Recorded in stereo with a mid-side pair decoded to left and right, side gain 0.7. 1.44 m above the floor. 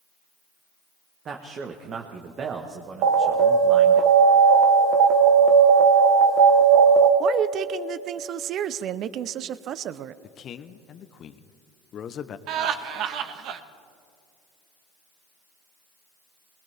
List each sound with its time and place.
1.2 s a man speaking: 40° right, 1.2 m
3.0 s an alarm: 65° right, 1.2 m
7.2 s a woman speaking: 50° right, 0.6 m
10.2 s a man speaking: 40° left, 0.9 m
12.5 s laughter: 55° right, 1.2 m